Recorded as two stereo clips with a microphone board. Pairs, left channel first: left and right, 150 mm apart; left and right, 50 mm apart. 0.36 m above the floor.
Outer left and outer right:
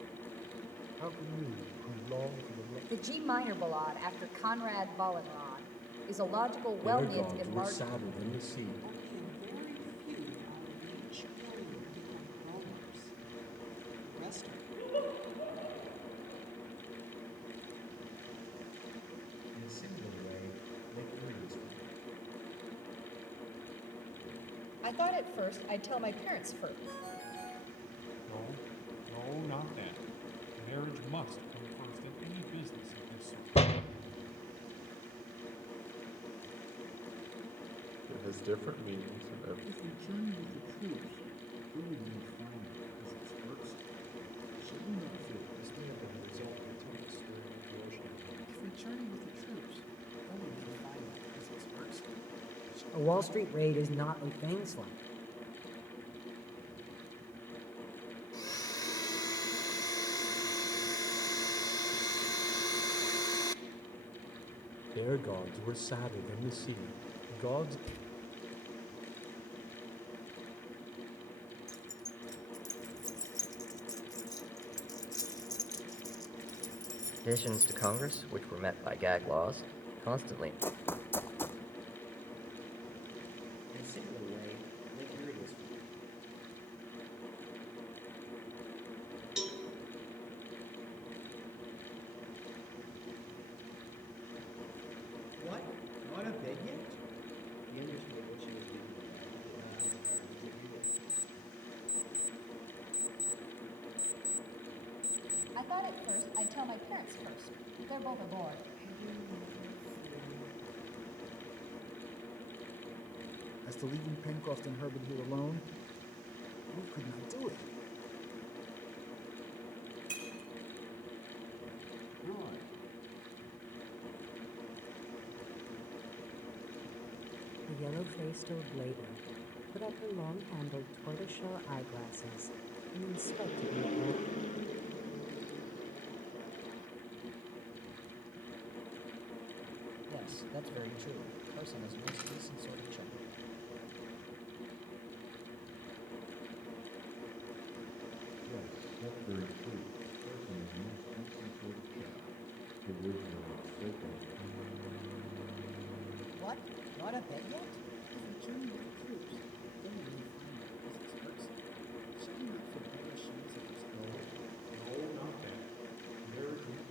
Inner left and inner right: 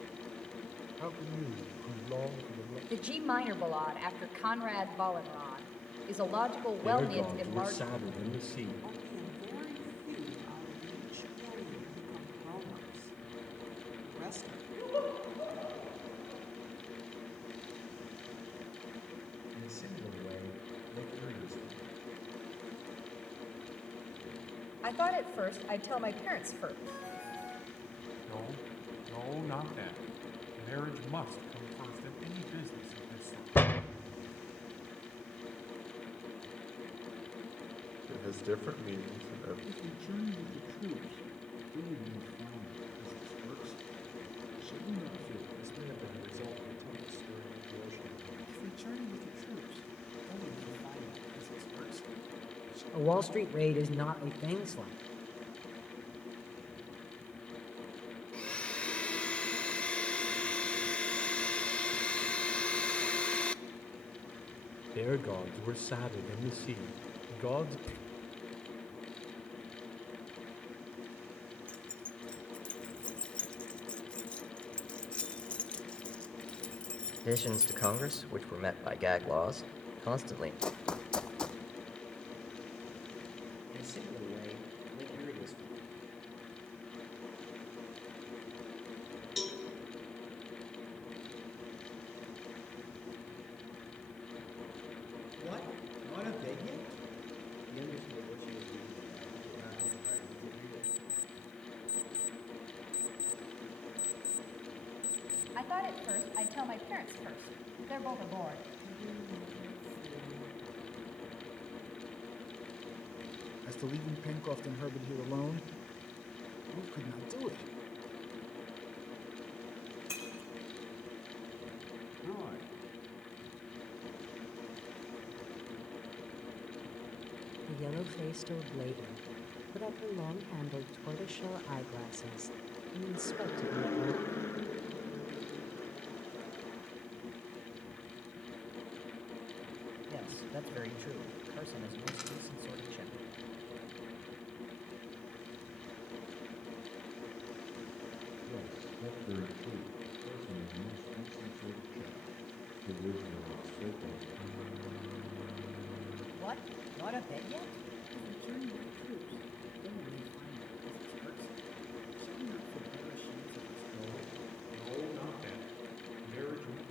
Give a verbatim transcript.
How can you, who long for the... The G minor ballade after Conrad Wallenrod is a logical, well-knit and large... saddled in the sea. I thought at first I'd tell my parents first. No, no, not that. Marriage must come first in any business of this sort. It has different meanings in every... If we journey with the troops, we would need to find out as this works. Should we not feel this may have been a result of the tunnel story of the ocean? If we journey with the troops, then we need to find out as this works. A Wall Street raid is not a thing, Slim. Their gods were saddled in the sea. Gods... Petitions to Congress, which were met by gag laws, constantly. I thought at first I'd tell my parents first. They're both aboard. As to leaving Pencroft and Herbert here alone, we could not do it. Right. The yellow-faced old lady put up her long-handled tortoiseshell eyeglasses and inspected me. That's very true. Carson is a most decent sort of chick. Yes, that's very true. Carson is a most decent sort of chick. The words were spoken. What? Not a bed yet? Return to the truth. Then we will find out if this person. Seeing out for better chance of this. No, no, not that. Marriage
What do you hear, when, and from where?
1.0 s a man speaking: 25° right (ahead or behind), 1.3 m
2.9 s a woman speaking: 25° right (ahead or behind), 1.7 m
6.8 s a man speaking: 30° left (ahead or behind), 1.6 m
8.8 s a woman speaking: 60° right (ahead or behind), 3.5 m
14.8 s laughter: 65° left (ahead or behind), 8.5 m
19.5 s a man speaking: 75° left (ahead or behind), 4.5 m
24.8 s a woman speaking: 50° left (ahead or behind), 1.8 m
26.9 s a ringtone: 35° right (ahead or behind), 9 m
28.3 s a man speaking: 55° left (ahead or behind), 2.5 m
33.5 s a door slam: 45° left (ahead or behind), 0.8 m
38.1 s a man speaking: 40° right (ahead or behind), 1.5 m
39.7 s a man speaking: 20° right (ahead or behind), 4.5 m
45.6 s a man speaking: 75° right (ahead or behind), 5.5 m
48.5 s a man speaking: centre (ahead or behind), 3 m
52.9 s a man speaking: 20° left (ahead or behind), 0.8 m
58.3 s a blender: 25° left (ahead or behind), 1.1 m
65.0 s a man speaking: 30° left (ahead or behind), 1.2 m
67.9 s a door slam: 50° left (ahead or behind), 1.1 m
71.7 s keys jangling: 25° left (ahead or behind), 0.6 m
77.2 s a man speaking: 10° right (ahead or behind), 1.1 m
80.6 s running footsteps: 15° left (ahead or behind), 0.9 m
83.7 s a man speaking: 10° right (ahead or behind), 6 m
89.4 s a cowbell: 5° right (ahead or behind), 3 m
95.4 s a man speaking: 5° right (ahead or behind), 5.5 m
97.7 s a man speaking: 55° left (ahead or behind), 5.5 m
99.8 s an alarm clock: 30° left (ahead or behind), 0.8 m
105.5 s a woman speaking: 40° right (ahead or behind), 2.5 m
108.8 s a woman speaking: 70° right (ahead or behind), 6.5 m
113.6 s a man speaking: 20° left (ahead or behind), 0.9 m
120.1 s breaking glass: 65° right (ahead or behind), 4.5 m
122.2 s a man speaking: 40° left (ahead or behind), 3.5 m
127.7 s a woman speaking: 15° left (ahead or behind), 0.8 m
133.1 s a whoosh: 55° left (ahead or behind), 0.7 m
140.1 s a man speaking: 35° right (ahead or behind), 1.8 m
142.1 s a dropped coin: 10° right (ahead or behind), 3.5 m
148.5 s a man speaking: 10° right (ahead or behind), 6 m
154.4 s a microwave: 45° right (ahead or behind), 3 m
156.4 s a man speaking: 30° left (ahead or behind), 1.7 m
158.1 s a man speaking: 30° left (ahead or behind), 5 m
163.9 s a man speaking: 30° right (ahead or behind), 6.5 m